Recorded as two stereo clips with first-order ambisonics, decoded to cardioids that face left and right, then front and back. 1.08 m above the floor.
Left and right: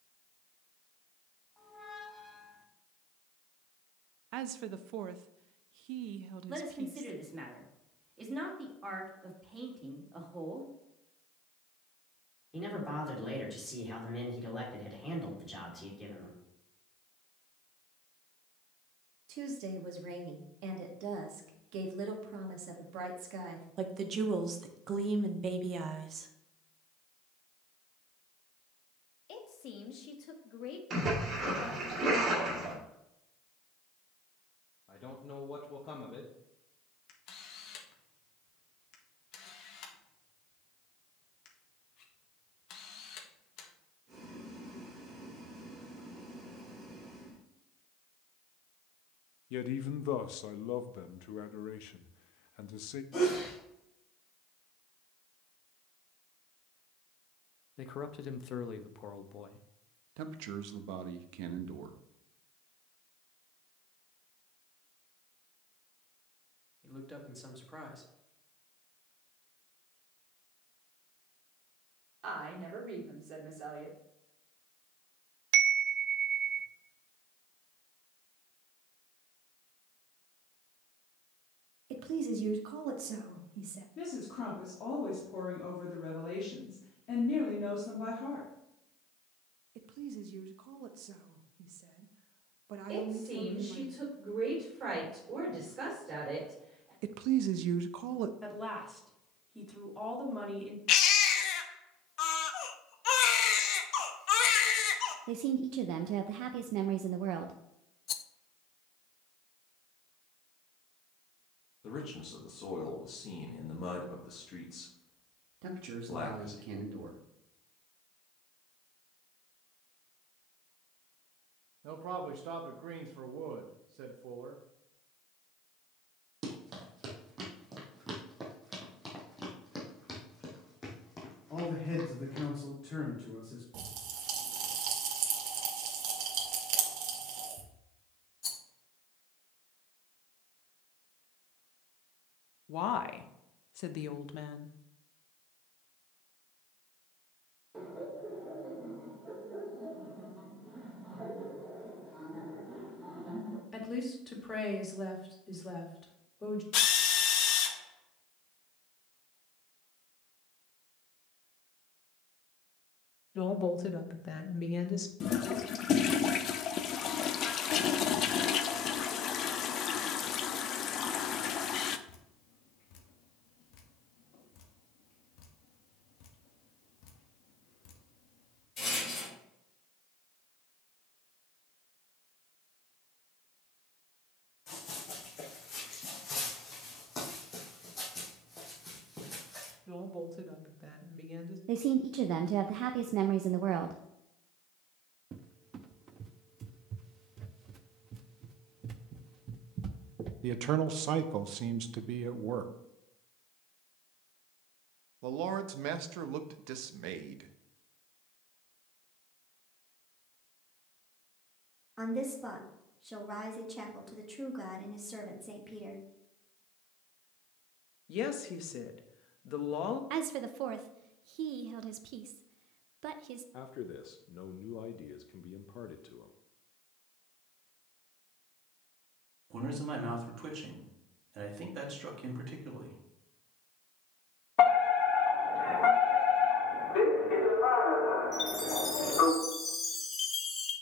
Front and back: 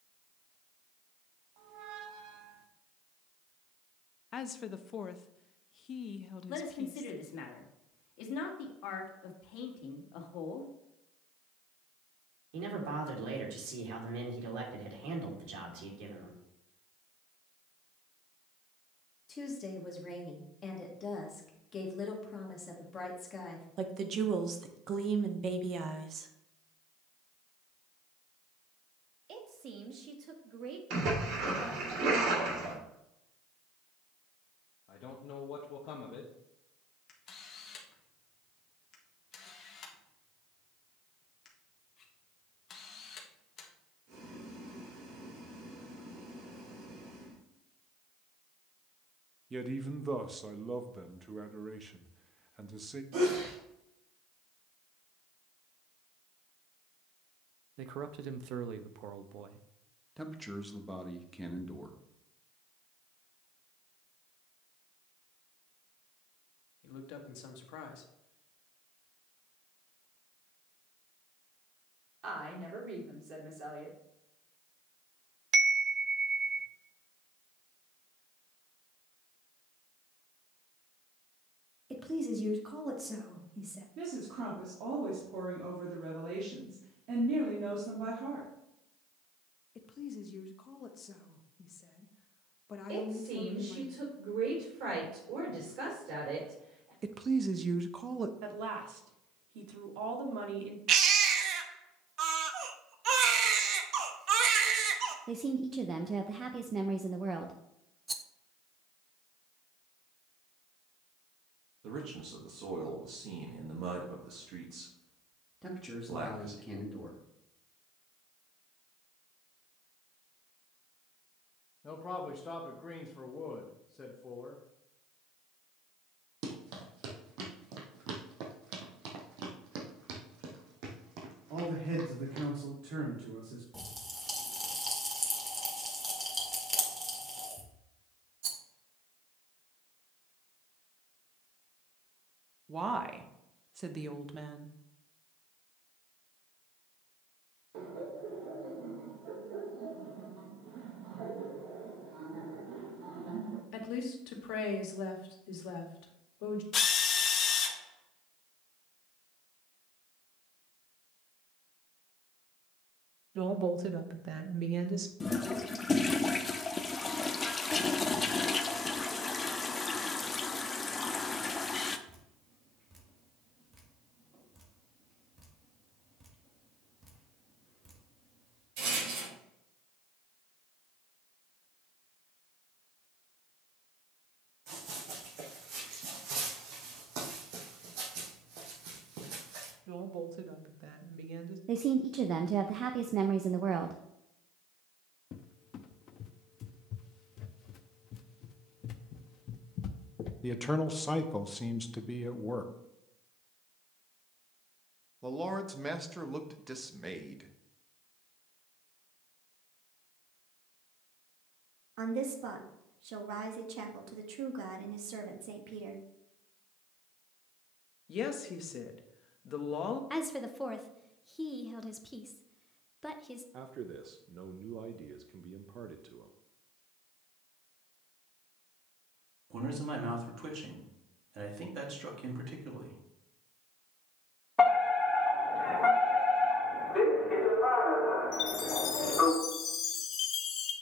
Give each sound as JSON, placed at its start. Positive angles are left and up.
{"t": 1.6, "sound": "a squeak", "azimuth_deg": 175, "distance_m": 1.2}
{"t": 4.3, "sound": "a woman speaking", "azimuth_deg": -60, "distance_m": 0.6}
{"t": 6.5, "sound": "a man speaking", "azimuth_deg": -20, "distance_m": 1.5}
{"t": 12.5, "sound": "a man speaking", "azimuth_deg": 170, "distance_m": 3.0}
{"t": 19.3, "sound": "a woman speaking", "azimuth_deg": -65, "distance_m": 1.8}
{"t": 23.8, "sound": "a woman speaking", "azimuth_deg": -135, "distance_m": 1.0}
{"t": 29.3, "sound": "a woman speaking", "azimuth_deg": 130, "distance_m": 1.5}
{"t": 30.9, "sound": "a splash", "azimuth_deg": -150, "distance_m": 3.0}
{"t": 34.9, "sound": "a man speaking", "azimuth_deg": 35, "distance_m": 1.2}
{"t": 37.1, "sound": "a camera shutter", "azimuth_deg": 60, "distance_m": 1.4}
{"t": 44.1, "sound": "boiling", "azimuth_deg": -155, "distance_m": 4.0}
{"t": 49.5, "sound": "a man speaking", "azimuth_deg": 105, "distance_m": 0.7}
{"t": 53.1, "sound": "a sneeze", "azimuth_deg": 160, "distance_m": 3.5}
{"t": 57.8, "sound": "a man speaking", "azimuth_deg": 140, "distance_m": 0.7}
{"t": 60.2, "sound": "a man speaking", "azimuth_deg": -95, "distance_m": 0.8}
{"t": 66.8, "sound": "a man speaking", "azimuth_deg": 0, "distance_m": 1.4}
{"t": 72.2, "sound": "a woman speaking", "azimuth_deg": -135, "distance_m": 3.0}
{"t": 75.5, "sound": "a chime", "azimuth_deg": -115, "distance_m": 1.3}
{"t": 81.9, "sound": "a woman speaking", "azimuth_deg": -100, "distance_m": 1.5}
{"t": 84.0, "sound": "a woman speaking", "azimuth_deg": 140, "distance_m": 2.0}
{"t": 89.8, "sound": "a woman speaking", "azimuth_deg": -60, "distance_m": 0.9}
{"t": 92.9, "sound": "a woman speaking", "azimuth_deg": -150, "distance_m": 4.0}
{"t": 97.0, "sound": "a woman speaking", "azimuth_deg": -110, "distance_m": 0.7}
{"t": 98.4, "sound": "a woman speaking", "azimuth_deg": 180, "distance_m": 1.9}
{"t": 100.9, "sound": "a baby crying", "azimuth_deg": 130, "distance_m": 0.9}
{"t": 105.3, "sound": "a woman speaking", "azimuth_deg": -110, "distance_m": 0.6}
{"t": 108.1, "sound": "a rattle", "azimuth_deg": 100, "distance_m": 0.5}
{"t": 111.8, "sound": "a man speaking", "azimuth_deg": 140, "distance_m": 1.6}
{"t": 115.6, "sound": "a man speaking", "azimuth_deg": -95, "distance_m": 1.4}
{"t": 121.8, "sound": "a man speaking", "azimuth_deg": -70, "distance_m": 0.9}
{"t": 126.4, "sound": "running footsteps", "azimuth_deg": -145, "distance_m": 2.5}
{"t": 131.5, "sound": "a man speaking", "azimuth_deg": 160, "distance_m": 2.0}
{"t": 133.7, "sound": "a pop", "azimuth_deg": -100, "distance_m": 1.9}
{"t": 138.4, "sound": "a rattle", "azimuth_deg": 155, "distance_m": 1.2}
{"t": 142.7, "sound": "a woman speaking", "azimuth_deg": 110, "distance_m": 0.8}
{"t": 147.7, "sound": "laughter", "azimuth_deg": -170, "distance_m": 1.3}
{"t": 153.7, "sound": "a woman speaking", "azimuth_deg": 15, "distance_m": 1.9}
{"t": 156.7, "sound": "a drill", "azimuth_deg": 60, "distance_m": 0.9}
{"t": 163.3, "sound": "a woman speaking", "azimuth_deg": 140, "distance_m": 1.0}
{"t": 165.2, "sound": "a toilet flushing", "azimuth_deg": 65, "distance_m": 0.5}
{"t": 172.1, "sound": "dripping", "azimuth_deg": 105, "distance_m": 1.3}
{"t": 178.8, "sound": "a rattle", "azimuth_deg": 155, "distance_m": 4.5}
{"t": 184.7, "sound": "running footsteps", "azimuth_deg": 145, "distance_m": 4.5}
{"t": 189.9, "sound": "a woman speaking", "azimuth_deg": -170, "distance_m": 1.2}
{"t": 191.7, "sound": "a woman speaking", "azimuth_deg": -125, "distance_m": 0.5}
{"t": 195.3, "sound": "a cupboard door", "azimuth_deg": -40, "distance_m": 0.5}
{"t": 200.4, "sound": "a man speaking", "azimuth_deg": -80, "distance_m": 0.6}
{"t": 205.2, "sound": "a man speaking", "azimuth_deg": -100, "distance_m": 0.7}
{"t": 212.0, "sound": "a woman speaking", "azimuth_deg": -175, "distance_m": 1.6}
{"t": 218.1, "sound": "a woman speaking", "azimuth_deg": 55, "distance_m": 1.0}
{"t": 220.1, "sound": "a woman speaking", "azimuth_deg": -85, "distance_m": 0.8}
{"t": 223.5, "sound": "a man speaking", "azimuth_deg": 125, "distance_m": 0.5}
{"t": 229.5, "sound": "a man speaking", "azimuth_deg": -135, "distance_m": 2.0}
{"t": 234.6, "sound": "a fire alarm", "azimuth_deg": 80, "distance_m": 3.0}
{"t": 238.3, "sound": "a chime", "azimuth_deg": 25, "distance_m": 1.8}